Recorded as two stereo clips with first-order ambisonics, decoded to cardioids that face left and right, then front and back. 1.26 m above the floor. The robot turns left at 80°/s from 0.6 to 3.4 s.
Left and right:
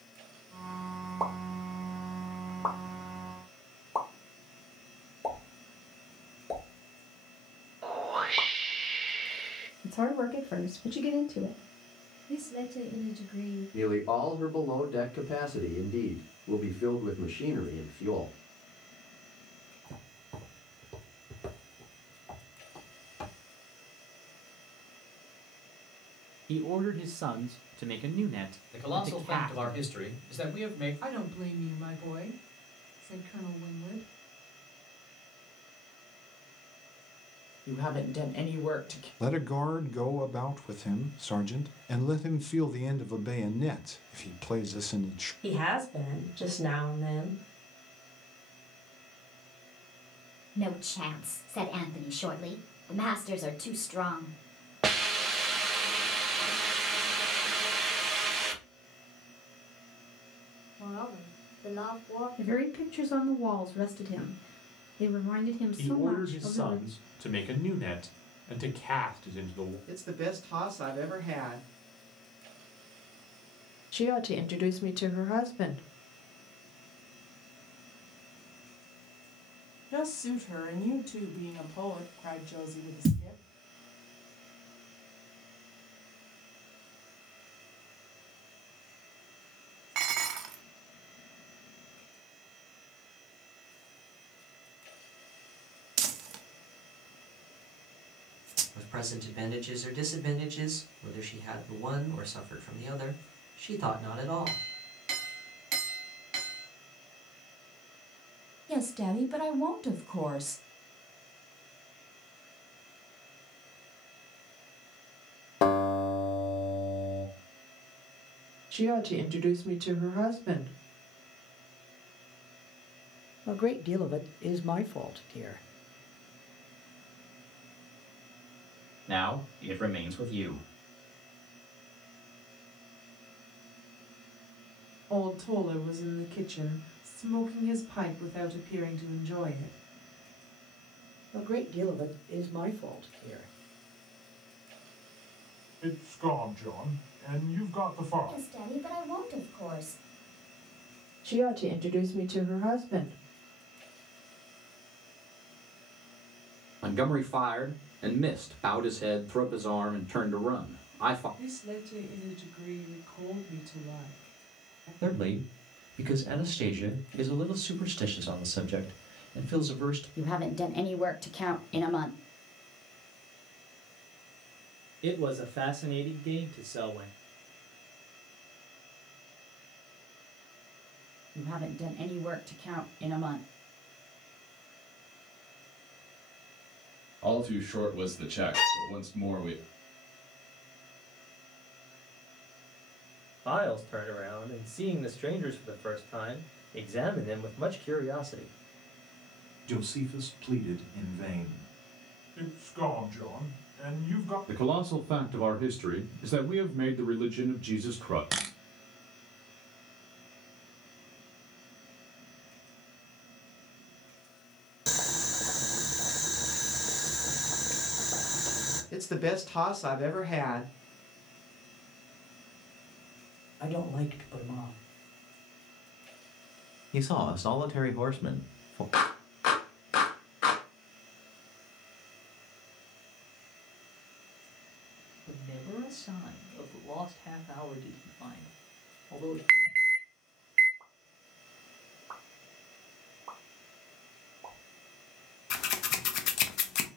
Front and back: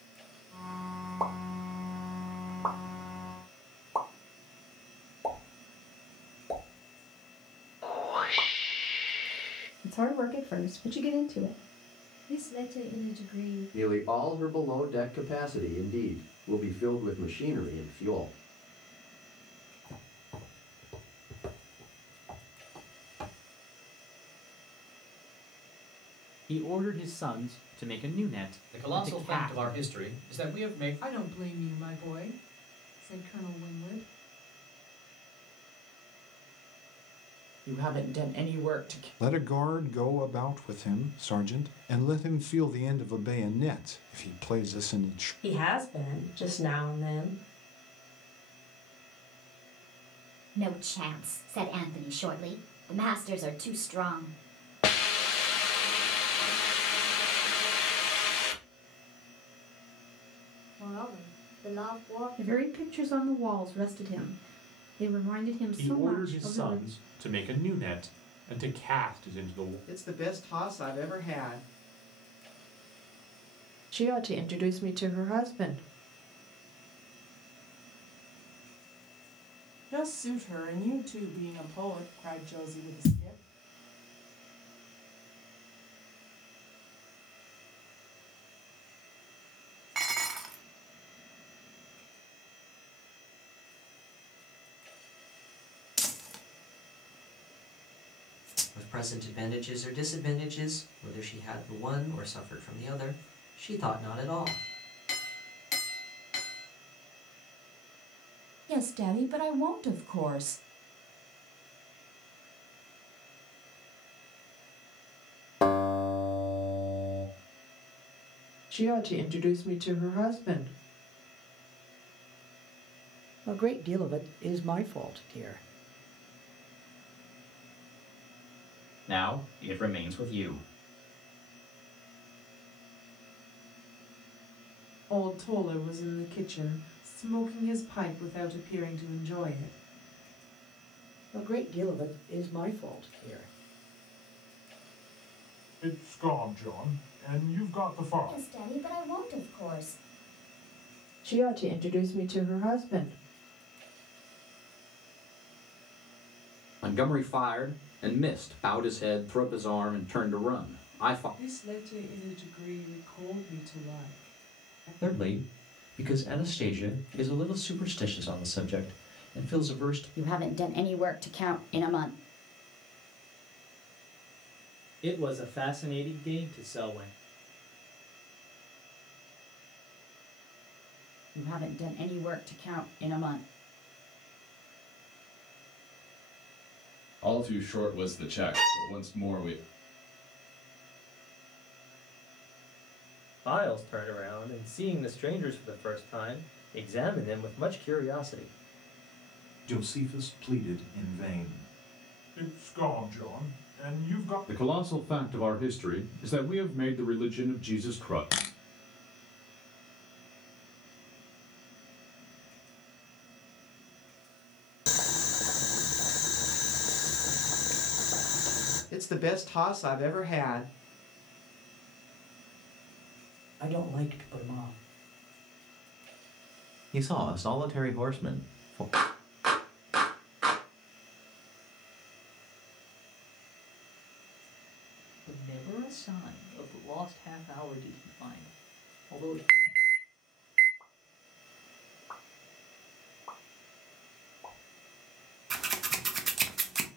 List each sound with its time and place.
1.2 s a pop: 130° right, 1.0 m; by 8.5 s 55° left, 1.0 m
7.8 s a whoosh: 35° right, 0.5 m
9.8 s a woman speaking: 45° left, 0.6 m
12.3 s a woman speaking: 25° right, 1.9 m
13.7 s a man speaking: 45° left, 1.2 m
19.8 s footsteps: 70° right, 1.8 m; by 23.3 s 130° left, 1.8 m
26.5 s a man speaking: 75° right, 0.5 m
28.7 s a man speaking: 150° left, 1.5 m
31.0 s a woman speaking: 20° right, 3 m
37.7 s a woman speaking: 150° left, 1.3 m
39.2 s a man speaking: 15° left, 0.5 m
45.4 s a woman speaking: 5° right, 2 m
50.5 s a woman speaking: 160° left, 1.2 m
54.8 s a hiss: 20° right, 0.8 m
60.8 s a woman speaking: 85° left, 1.7 m
62.4 s a woman speaking: 125° left, 1.1 m
65.8 s a man speaking: 150° left, 1.2 m
69.9 s a man speaking: 50° right, 1.1 m
73.9 s a woman speaking: 115° left, 0.8 m
79.9 s a woman speaking: 90° left, 1.5 m
83.0 s a thud: 20° right, 3 m
90.0 s dishes clattering: 110° right, 0.6 m
96.0 s crumpling: 85° right, 0.6 m
98.8 s a man speaking: 65° right, 2.5 m
104.5 s a clink: 50° right, 1.1 m
108.7 s a woman speaking: 175° right, 0.9 m
115.6 s a guitar: 60° left, 1.5 m
118.7 s a woman speaking: 50° right, 1.7 m
123.5 s a man speaking: 125° left, 0.5 m
129.1 s a man speaking: 30° right, 1.8 m
135.1 s a woman speaking: 25° right, 2 m
141.3 s a man speaking: 65° right, 1.5 m
145.8 s a man speaking: 25° right, 2.5 m
148.3 s a woman speaking: 25° right, 2.5 m
151.2 s a woman speaking: 50° right, 1.7 m
156.8 s a man speaking: 35° right, 2 m
161.4 s a woman speaking: 35° right, 2 m
165.0 s a man speaking: 75° right, 1.5 m
170.2 s a woman speaking: 20° left, 0.8 m
175.0 s a man speaking: 90° right, 0.7 m
181.3 s a woman speaking: 20° right, 0.8 m
187.2 s a man speaking: 35° right, 2.5 m
188.5 s a violin: 100° left, 1.8 m
193.4 s a man speaking: 10° right, 1.3 m
199.7 s a man speaking: 50° right, 1.5 m
202.4 s a man speaking: straight ahead, 1.8 m
204.5 s a man speaking: 75° right, 0.8 m
208.3 s a camera shutter: 20° right, 0.5 m
214.9 s boiling: straight ahead, 0.7 m
218.9 s a man speaking: 15° left, 1.0 m
223.6 s a man speaking: 145° left, 1.6 m
226.9 s a man speaking: 95° left, 0.9 m
228.9 s a clap: 115° left, 1.3 m
235.3 s a man speaking: 15° left, 1.6 m
239.5 s an alarm: 135° right, 0.7 m
240.8 s a pop: 65° right, 1.3 m
245.5 s scissors: 110° left, 0.6 m